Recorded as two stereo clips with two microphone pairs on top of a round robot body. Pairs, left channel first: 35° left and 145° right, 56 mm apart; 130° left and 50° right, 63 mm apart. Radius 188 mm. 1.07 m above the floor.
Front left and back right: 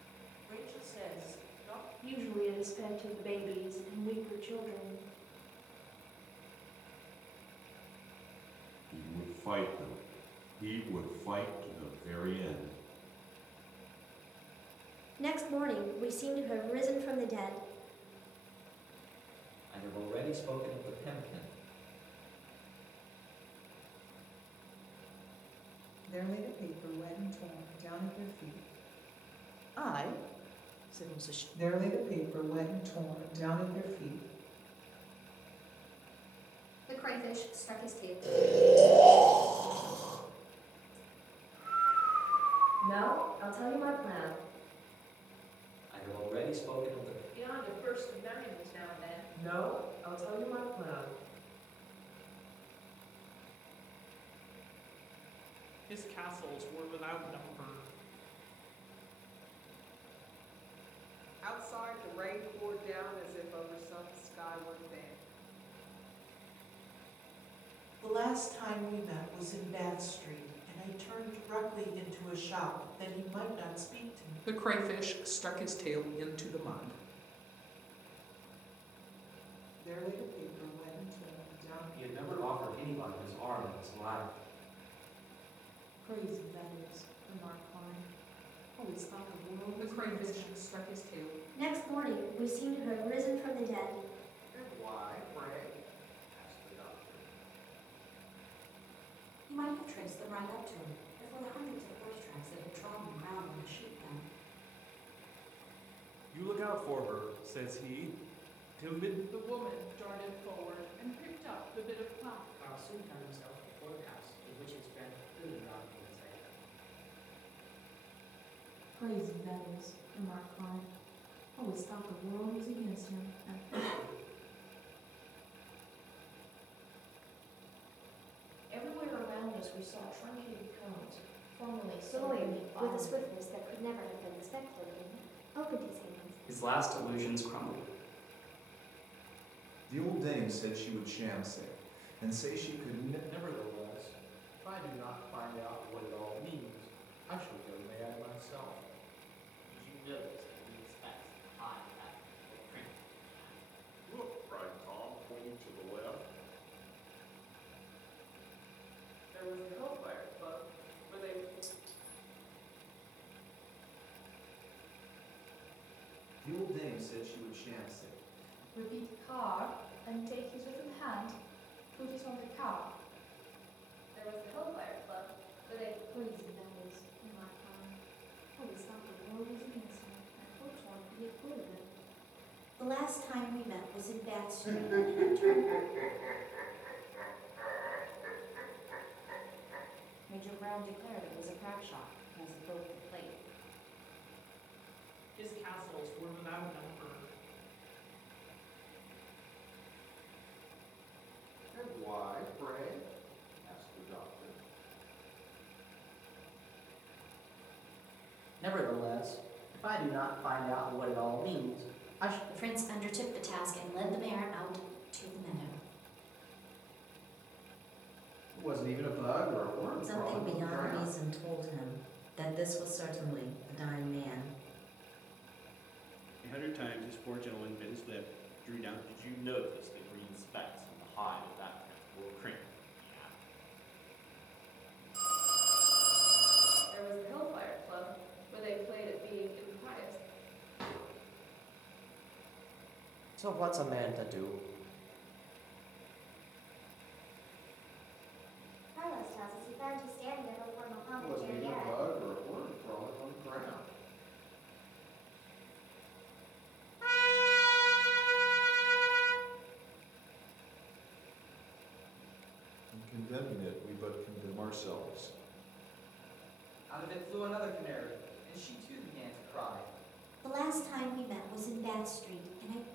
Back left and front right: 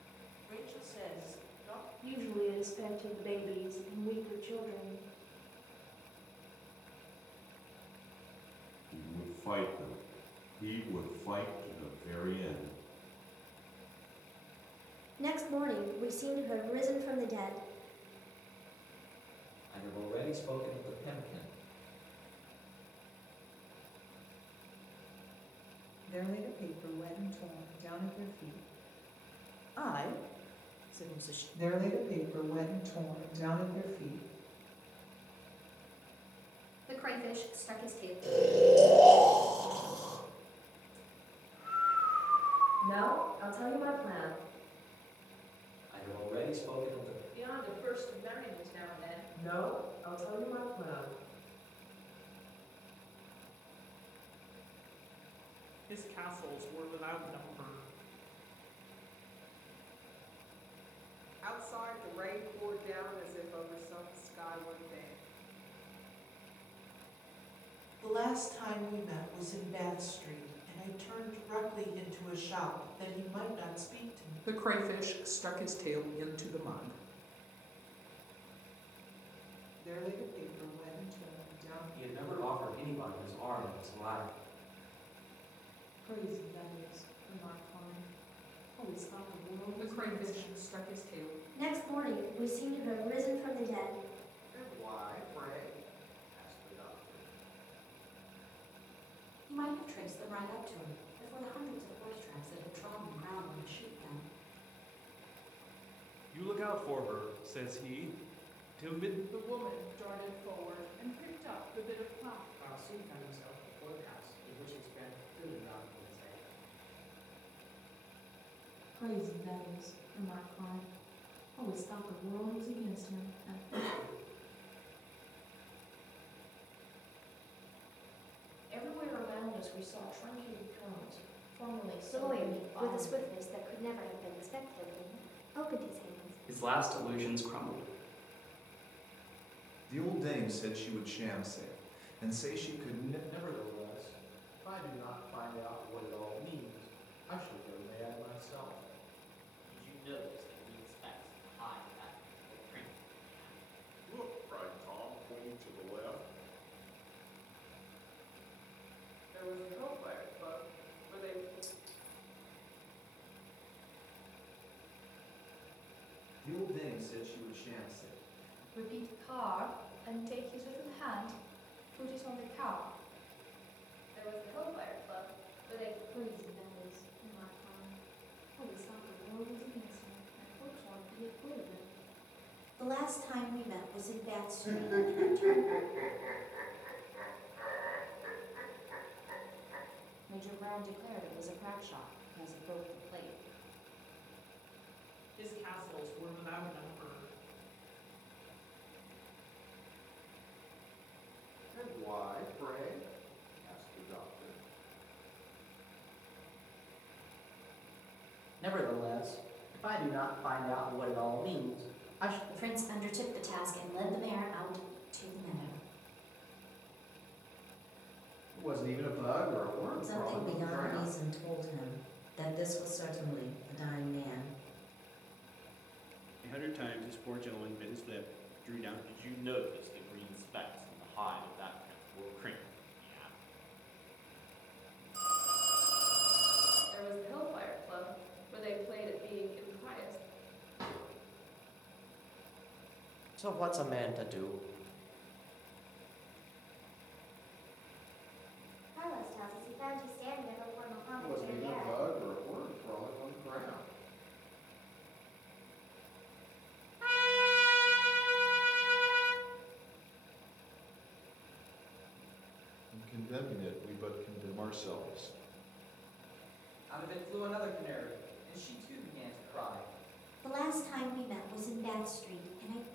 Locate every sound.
0.5 s a woman speaking: 125° right, 2.0 m; by 1.9 s 95° right, 1.3 m
2.0 s a woman speaking: 65° right, 1.4 m
8.9 s a man speaking: 160° left, 1.2 m
15.2 s a woman speaking: 55° right, 0.6 m
19.7 s a man speaking: 160° left, 1.0 m
26.1 s a woman speaking: 70° left, 0.5 m
29.8 s a woman speaking: 90° left, 0.6 m
31.5 s a woman speaking: 50° right, 1.8 m
36.9 s a woman speaking: 10° left, 0.8 m
38.2 s snoring: 130° right, 1.6 m
42.8 s a woman speaking: 95° right, 1.1 m
45.9 s a man speaking: 50° right, 1.5 m
47.3 s a woman speaking: 25° right, 1.5 m
49.4 s a woman speaking: 155° left, 0.9 m
55.9 s a woman speaking: 40° right, 0.7 m
61.4 s a woman speaking: 80° right, 0.8 m
68.0 s a woman speaking: 115° right, 1.7 m
74.5 s a woman speaking: 45° right, 0.7 m
79.8 s a woman speaking: 30° left, 1.3 m
81.9 s a man speaking: 100° right, 1.8 m
86.0 s a woman speaking: 175° left, 0.5 m
89.8 s a woman speaking: 115° right, 0.7 m
91.5 s a woman speaking: 70° right, 1.8 m
94.5 s a man speaking: 95° right, 1.2 m
99.5 s a woman speaking: 105° right, 1.6 m
106.3 s a man speaking: 115° right, 0.5 m
109.3 s a woman speaking: 75° right, 0.7 m
112.6 s a man speaking: 40° right, 1.4 m
119.0 s a woman speaking: 135° right, 1.5 m
123.7 s a cough: 70° right, 2.0 m
128.7 s a woman speaking: 130° right, 1.4 m
132.1 s a woman speaking: 135° right, 0.9 m
136.5 s a man speaking: 15° left, 0.9 m
139.9 s a man speaking: 140° right, 0.6 m
143.3 s a man speaking: 160° left, 1.0 m
149.7 s a man speaking: 130° right, 1.5 m
154.1 s a man speaking: 25° right, 1.2 m
159.3 s a woman speaking: 75° right, 1.9 m
161.6 s a clink: 100° right, 0.8 m
166.4 s a man speaking: 155° right, 1.0 m
168.8 s a woman speaking: 35° left, 0.7 m
174.2 s a woman speaking: 110° right, 1.9 m
176.1 s a woman speaking: 150° right, 0.8 m
182.8 s a woman speaking: 80° right, 1.5 m
184.6 s laughter: 75° right, 1.6 m
190.3 s a woman speaking: 25° right, 0.6 m
195.4 s a woman speaking: 75° right, 1.9 m
201.7 s a man speaking: 90° right, 1.4 m
208.6 s a man speaking: 110° right, 1.0 m
212.5 s a woman speaking: 55° right, 1.3 m
218.6 s a man speaking: 100° right, 0.8 m
220.0 s a woman speaking: 155° left, 0.6 m
226.4 s a man speaking: 5° left, 0.7 m
229.1 s a man speaking: 5° left, 0.7 m
235.1 s a phone ringing: 60° right, 1.9 m
236.9 s a woman speaking: 140° right, 0.9 m
240.8 s a drawer: 65° right, 0.9 m
243.4 s a man speaking: 140° right, 0.5 m
248.9 s a woman speaking: 55° right, 2.0 m
251.2 s a man speaking: 85° right, 1.5 m
257.0 s a trumpet: 10° left, 0.7 m
262.9 s a man speaking: 115° right, 0.7 m
266.9 s a man speaking: 65° right, 2.0 m
270.4 s a woman speaking: 155° right, 1.1 m